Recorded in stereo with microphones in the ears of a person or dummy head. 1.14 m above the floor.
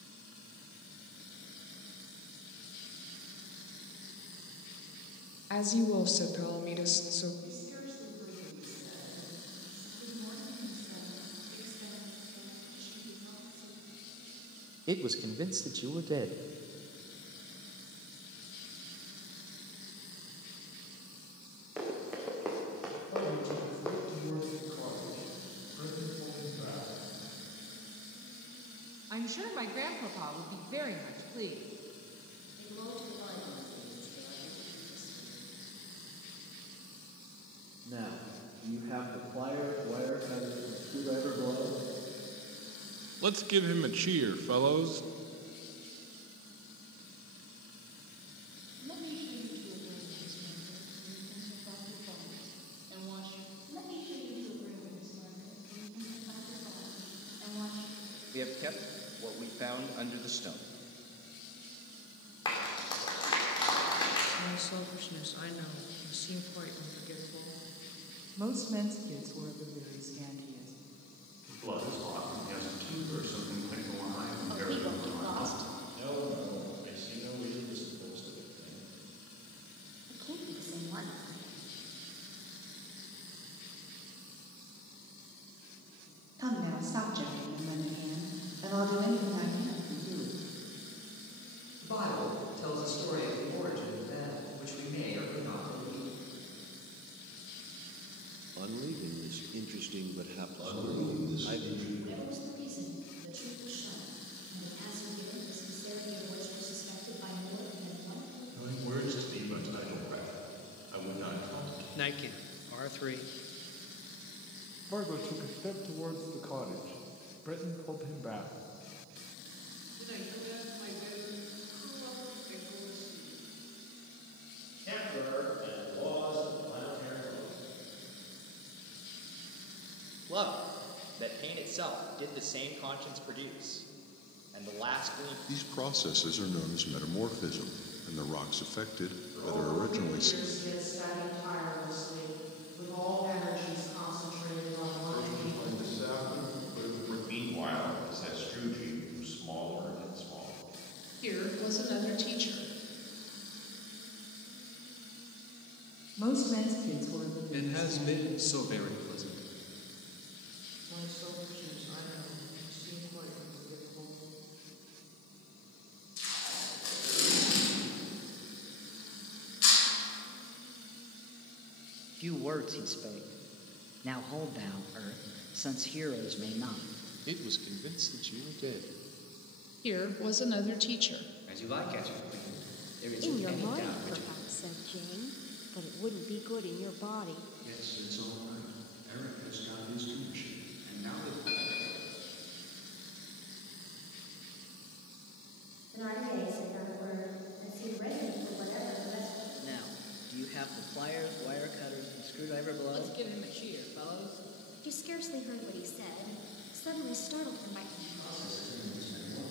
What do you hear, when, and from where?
5.5 s a woman speaking: 60° left (ahead or behind), 1.3 m
7.4 s a woman speaking: 85° right, 3.5 m
9.9 s a woman speaking: 75° right (ahead or behind), 4.5 m
14.9 s a man speaking: 20° right (ahead or behind), 0.6 m
21.8 s running footsteps: 5° right (ahead or behind), 4.5 m; by 24.1 s 10° left (ahead or behind), 2.5 m
23.1 s a man speaking: 65° left (ahead or behind), 6 m
29.1 s a woman speaking: 15° right (ahead or behind), 1.0 m
32.6 s a woman speaking: 65° left (ahead or behind), 2.5 m
37.9 s a man speaking: 25° right (ahead or behind), 1.6 m
43.2 s a man speaking: 75° right (ahead or behind), 0.6 m
48.8 s a woman speaking: 25° right (ahead or behind), 3 m
53.7 s a woman speaking: 5° right (ahead or behind), 4 m
58.3 s a man speaking: 20° right (ahead or behind), 1.2 m
62.5 s a clap: 25° left (ahead or behind), 3 m
64.4 s a woman speaking: 55° left (ahead or behind), 1.2 m
68.4 s a woman speaking: 15° right (ahead or behind), 1.4 m
71.5 s a man speaking: 10° right (ahead or behind), 4.5 m
74.5 s a woman speaking: 35° right (ahead or behind), 2.5 m
76.0 s a man speaking: 40° right (ahead or behind), 4 m
80.1 s a woman speaking: 20° right (ahead or behind), 2.5 m
86.4 s a woman speaking: 20° right (ahead or behind), 2 m
91.8 s a woman speaking: 85° left, 7 m
98.6 s a man speaking: 45° right (ahead or behind), 0.8 m
100.6 s a man speaking: 25° right (ahead or behind), 4.5 m
102.0 s a woman speaking: 75° right (ahead or behind), 3.5 m
108.5 s a man speaking: 85° right, 4 m
112.0 s a man speaking: 70° left (ahead or behind), 0.8 m
114.9 s a man speaking: 5° left (ahead or behind), 1.0 m
120.0 s a woman speaking: 70° right (ahead or behind), 3 m
124.8 s a man speaking: 55° left (ahead or behind), 7 m
130.3 s a man speaking: 25° right (ahead or behind), 1.5 m
135.5 s a man speaking: 20° left (ahead or behind), 0.6 m
139.3 s a woman speaking: 60° left (ahead or behind), 6.5 m
145.1 s a man speaking: 85° left, 4 m
147.3 s a man speaking: 5° left (ahead or behind), 6.5 m
151.2 s a woman speaking: 60° left (ahead or behind), 3 m
156.2 s a woman speaking: 15° left (ahead or behind), 1.7 m
157.5 s a man speaking: 75° left (ahead or behind), 1.5 m
160.9 s a woman speaking: 25° right (ahead or behind), 3 m
166.2 s tape being pulled: 85° left, 5.5 m
172.2 s a man speaking: 5° right (ahead or behind), 1.0 m
177.3 s a man speaking: 25° right (ahead or behind), 0.8 m
179.8 s a woman speaking: 30° left (ahead or behind), 1.0 m
181.5 s a man speaking: 60° left (ahead or behind), 2.5 m
183.2 s a woman speaking: 30° left (ahead or behind), 0.7 m
187.7 s a man speaking: 60° right (ahead or behind), 2.5 m
191.4 s a bell: 75° left (ahead or behind), 3 m
195.9 s a woman speaking: 90° left, 6 m
199.6 s a man speaking: 60° left (ahead or behind), 1.1 m
202.9 s a man speaking: 65° left (ahead or behind), 1.4 m
204.8 s a woman speaking: 70° left (ahead or behind), 1.6 m
207.9 s a man speaking: 85° left, 7 m